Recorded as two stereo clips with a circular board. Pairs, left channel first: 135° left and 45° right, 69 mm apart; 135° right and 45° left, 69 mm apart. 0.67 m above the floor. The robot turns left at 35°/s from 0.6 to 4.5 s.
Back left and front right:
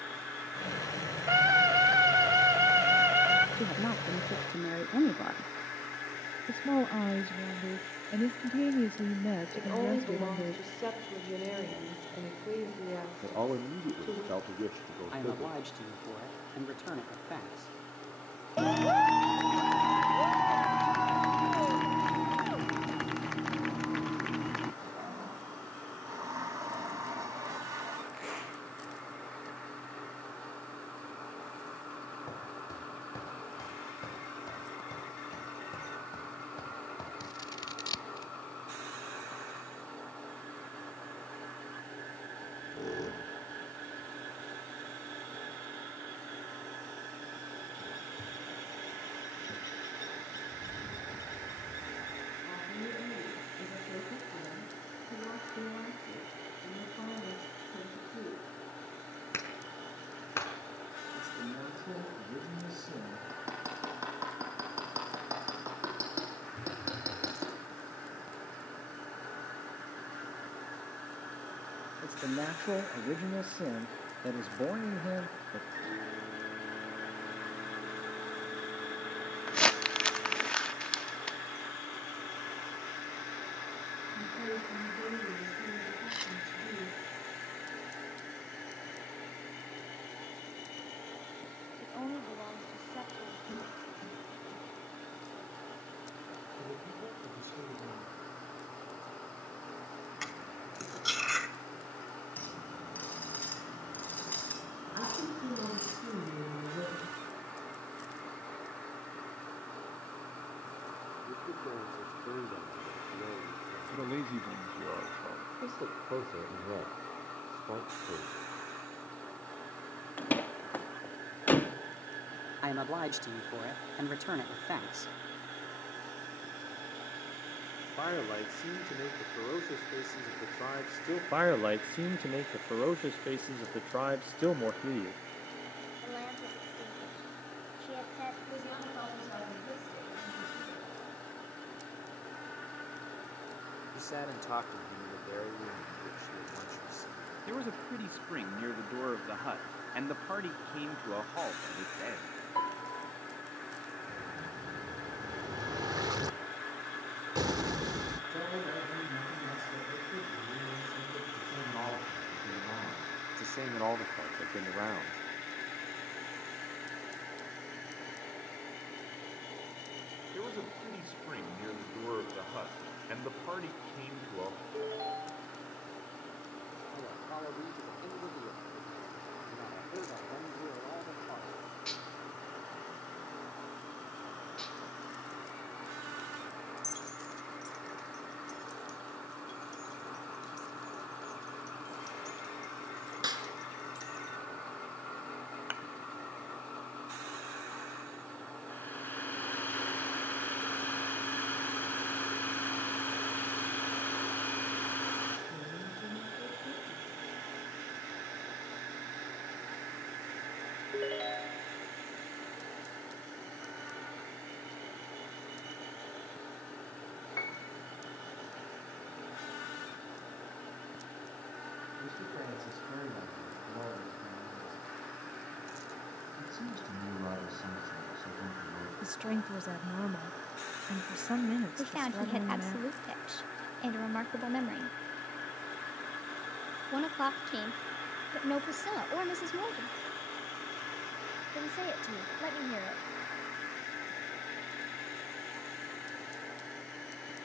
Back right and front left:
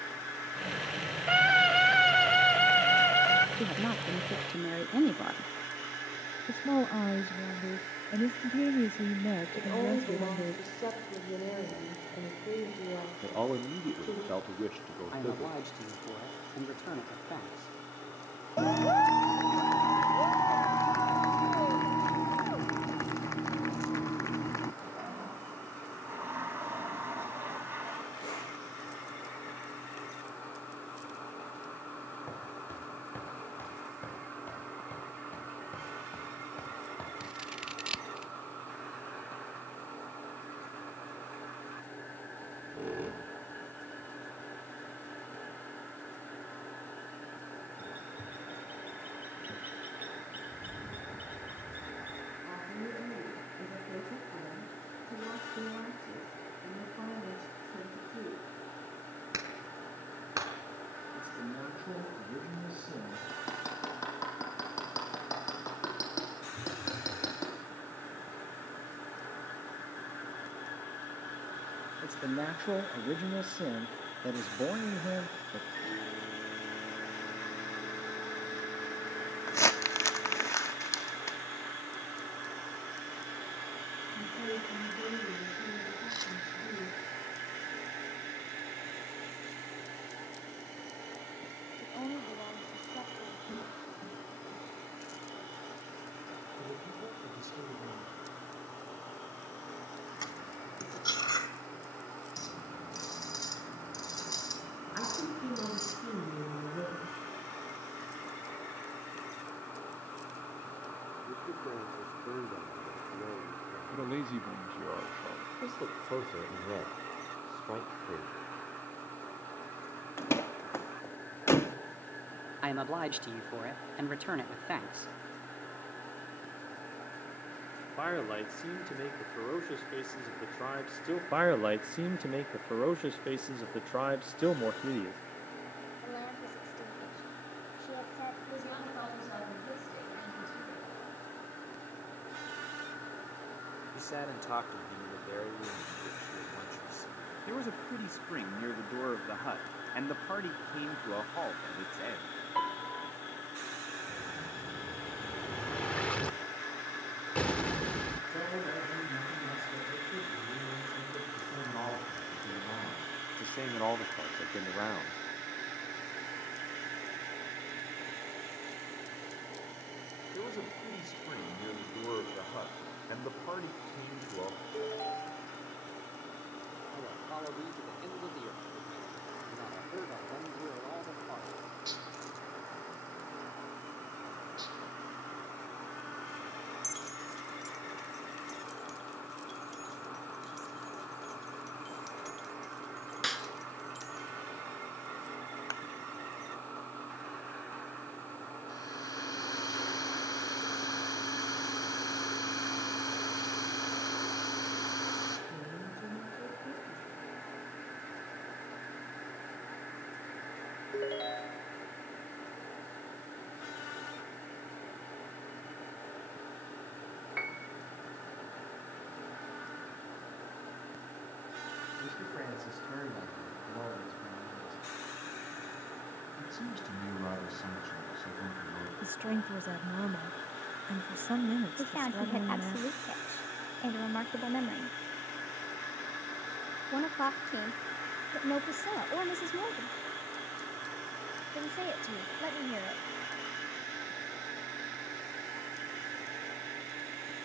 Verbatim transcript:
She had not been fit to marry anybody. The small eyes wandered and instantaneously met and rested on his. Except for Venerians and Ecclesia. They all immediately felt a wish to go thither. I am obliged to you for it, and return it with thanks. It's the natural, original sin that is born in him. But it only belongs to sexual people. To the people of the state of Rome. I think you know the scene in the river. Mister Francis turned on me slowly. What a lazy bones you are, Charlotte. Just look closer and look. Quite crazy. I am obliged to you for it, and return it with thanks. Firelight seemed to make the ferocious faces of the tribe still firelight seemed to make the ferocious faces of the tribe still more hideous. The lamp was extinguished. She had said Luciana felt herself entrusted and particular. She sat and talked to him in the very room in which she had once received. There was a pretty spring near the door of the hut, and the party came to a halt at its edge. The same in all the parts have been the rounds. There was a pretty spring near the door of the hut, and the party came to a... I will follow thee to the ends of the earth, and not a hurt I'll run through all the party. Mister Francis turned on him slowly and It seems to me rather senseless for one to look. His strength was abnormal, and for some minutes we found he had absolute pitch and a remarkable memory. One o'clock came, but no Priscilla or Missus Morgan. Then say it to me. Let me hear it.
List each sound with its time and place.
1.3 s a scream: 20° right, 1.7 m; by 3.5 s 100° right, 1.7 m
3.6 s a woman speaking: 175° left, 0.7 m; by 5.5 s 140° left, 0.7 m
6.5 s a woman speaking: 175° right, 0.6 m
9.5 s a woman speaking: 140° right, 3 m
13.2 s a man speaking: 30° right, 0.9 m
15.1 s a man speaking: 135° right, 1.5 m
18.6 s a clap: 135° right, 0.6 m
24.8 s a toilet flushing: 10° right, 1.4 m
28.1 s a zipper: 135° right, 9.5 m
32.3 s footsteps: 170° left, 10 m; by 37.1 s 155° left, 8.5 m
37.2 s scissors: 120° left, 0.5 m
42.3 s a squeak: 110° left, 2 m
47.8 s a bird: 110° left, 7 m
52.5 s a woman speaking: 105° left, 7 m
59.3 s a clap: 85° left, 5.5 m
61.1 s a man speaking: 25° right, 8 m
63.3 s hammering: 90° right, 6 m
66.5 s a phone buzzing: 65° right, 7 m
72.0 s a man speaking: 5° right, 1.0 m
75.7 s a microwave: 85° right, 10 m
79.5 s crumpling: 155° right, 1.3 m
84.2 s a woman speaking: 140° right, 9 m
86.1 s a camera shutter: 30° left, 5.5 m
91.8 s a woman speaking: 145° right, 1.1 m
93.5 s a cough: straight behind, 6 m
96.6 s a man speaking: 5° left, 3.5 m
100.2 s cutlery clinking: 135° right, 2.5 m
102.4 s a clink: 160° right, 4 m
104.9 s a woman speaking: 60° right, 8 m
111.3 s a man speaking: 175° left, 1.6 m
113.9 s a man speaking: 10° right, 0.6 m
115.6 s a man speaking: 45° right, 1.8 m
120.2 s a door slam: 170° right, 0.9 m
122.6 s a man speaking: 20° right, 1.3 m
128.0 s a man speaking: 150° left, 1.3 m
131.3 s a man speaking: 5° right, 0.5 m
136.0 s a woman speaking: 120° right, 2 m
138.5 s a woman speaking: straight behind, 8.5 m
143.9 s a man speaking: 175° left, 1.5 m
147.5 s a man speaking: 100° right, 0.7 m
152.6 s a piano: 145° left, 1.8 m
154.1 s an explosion: 65° right, 0.9 m
158.3 s a man speaking: 85° right, 9.5 m
161.3 s a man speaking: 160° right, 4.5 m
163.4 s a man speaking: 75° right, 0.8 m
170.3 s a man speaking: 115° right, 2.5 m
174.7 s a ringtone: 85° right, 1.1 m
176.9 s a man speaking: 140° left, 1.4 m
181.8 s dishes clattering: 55° left, 4.5 m
186.8 s keys jangling: 130° left, 1.8 m
193.2 s a snare drum: 45° right, 2.5 m
195.7 s a thud: 105° right, 1.4 m
198.7 s a hair dryer: 165° right, 4 m
205.5 s a woman speaking: 5° right, 8 m
210.9 s a ringtone: 150° right, 1.0 m
217.4 s a piano: 120° left, 1.8 m
222.0 s a man speaking: 45° right, 4.5 m
226.4 s a man speaking: 50° right, 5.5 m
229.0 s a woman speaking: 20° left, 0.5 m
231.8 s a woman speaking: 115° right, 0.9 m
236.9 s a woman speaking: 140° right, 0.6 m
241.5 s a woman speaking: 90° left, 0.8 m